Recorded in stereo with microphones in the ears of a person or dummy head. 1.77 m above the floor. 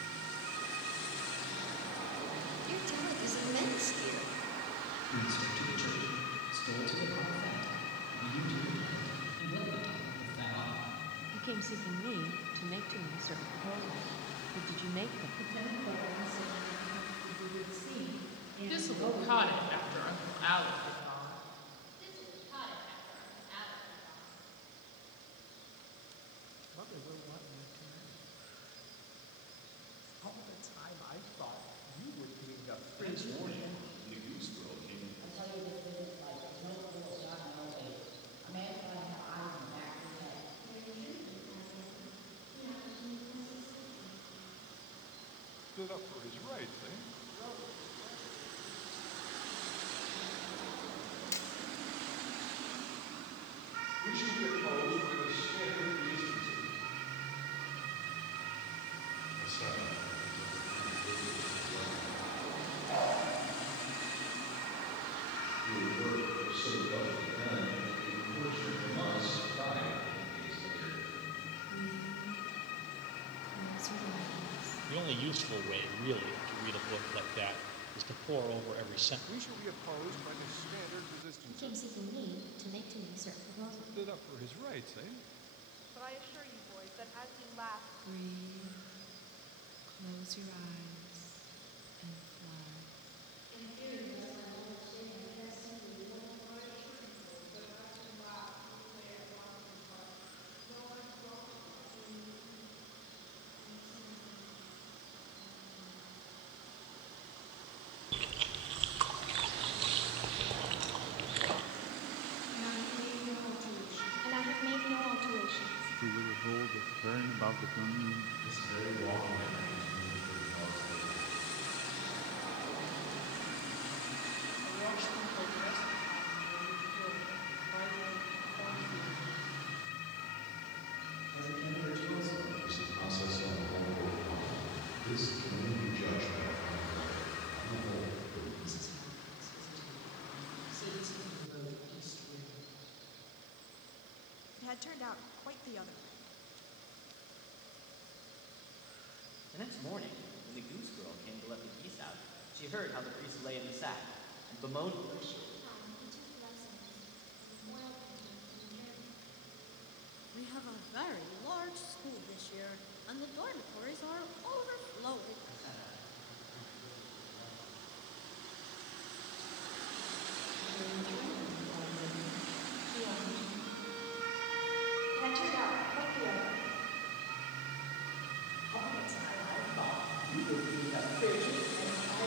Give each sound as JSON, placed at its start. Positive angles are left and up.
{"t": 2.7, "sound": "a woman speaking", "side_deg": -80, "distance_m": 2.5}
{"t": 5.1, "sound": "a man speaking", "side_deg": 70, "distance_m": 3.0}
{"t": 11.3, "sound": "a woman speaking", "side_deg": -10, "distance_m": 1.0}
{"t": 15.4, "sound": "a woman speaking", "side_deg": -50, "distance_m": 3.0}
{"t": 18.7, "sound": "a woman speaking", "side_deg": 75, "distance_m": 2.5}
{"t": 22.0, "sound": "a woman speaking", "side_deg": -5, "distance_m": 8.5}
{"t": 26.7, "sound": "a man speaking", "side_deg": -55, "distance_m": 1.5}
{"t": 30.2, "sound": "a man speaking", "side_deg": 60, "distance_m": 1.5}
{"t": 33.0, "sound": "a man speaking", "side_deg": -30, "distance_m": 4.5}
{"t": 35.2, "sound": "a woman speaking", "side_deg": -55, "distance_m": 7.5}
{"t": 40.6, "sound": "a woman speaking", "side_deg": 45, "distance_m": 7.5}
{"t": 45.8, "sound": "a man speaking", "side_deg": 10, "distance_m": 1.6}
{"t": 47.3, "sound": "a woman speaking", "side_deg": -20, "distance_m": 3.5}
{"t": 51.3, "sound": "hammering", "side_deg": 15, "distance_m": 0.6}
{"t": 54.0, "sound": "a man speaking", "side_deg": -15, "distance_m": 9.0}
{"t": 59.4, "sound": "a man speaking", "side_deg": 40, "distance_m": 5.0}
{"t": 62.9, "sound": "a dog barking", "side_deg": 10, "distance_m": 8.0}
{"t": 65.6, "sound": "a man speaking", "side_deg": -5, "distance_m": 9.5}
{"t": 71.7, "sound": "a woman speaking", "side_deg": 85, "distance_m": 2.0}
{"t": 74.9, "sound": "a man speaking", "side_deg": -40, "distance_m": 1.2}
{"t": 79.3, "sound": "a man speaking", "side_deg": -45, "distance_m": 0.8}
{"t": 81.5, "sound": "a woman speaking", "side_deg": -55, "distance_m": 2.5}
{"t": 84.0, "sound": "a man speaking", "side_deg": -45, "distance_m": 0.7}
{"t": 86.0, "sound": "a woman speaking", "side_deg": -10, "distance_m": 1.5}
{"t": 88.0, "sound": "a woman speaking", "side_deg": -50, "distance_m": 1.0}
{"t": 93.5, "sound": "a woman speaking", "side_deg": 60, "distance_m": 7.0}
{"t": 96.4, "sound": "a woman speaking", "side_deg": 35, "distance_m": 6.0}
{"t": 101.9, "sound": "a woman speaking", "side_deg": -10, "distance_m": 6.0}
{"t": 108.1, "sound": "chewing", "side_deg": -30, "distance_m": 0.9}
{"t": 112.5, "sound": "a woman speaking", "side_deg": 65, "distance_m": 5.5}
{"t": 114.2, "sound": "a woman speaking", "side_deg": -30, "distance_m": 2.5}
{"t": 116.0, "sound": "a man speaking", "side_deg": -85, "distance_m": 0.5}
{"t": 118.4, "sound": "a man speaking", "side_deg": 70, "distance_m": 9.0}
{"t": 124.7, "sound": "a woman speaking", "side_deg": 45, "distance_m": 3.5}
{"t": 131.3, "sound": "a man speaking", "side_deg": 80, "distance_m": 9.0}
{"t": 132.6, "sound": "a man speaking", "side_deg": 55, "distance_m": 7.5}
{"t": 138.6, "sound": "a woman speaking", "side_deg": 85, "distance_m": 5.5}
{"t": 144.6, "sound": "a woman speaking", "side_deg": 70, "distance_m": 0.9}
{"t": 149.5, "sound": "a man speaking", "side_deg": 10, "distance_m": 2.5}
{"t": 155.1, "sound": "a woman speaking", "side_deg": -80, "distance_m": 4.5}
{"t": 160.3, "sound": "a woman speaking", "side_deg": 60, "distance_m": 0.9}
{"t": 165.4, "sound": "a man speaking", "side_deg": 60, "distance_m": 3.5}
{"t": 170.7, "sound": "a woman speaking", "side_deg": -20, "distance_m": 5.0}
{"t": 173.6, "sound": "a violin", "side_deg": -70, "distance_m": 3.0}
{"t": 175.1, "sound": "a woman speaking", "side_deg": -25, "distance_m": 6.0}
{"t": 178.7, "sound": "a man speaking", "side_deg": 45, "distance_m": 5.5}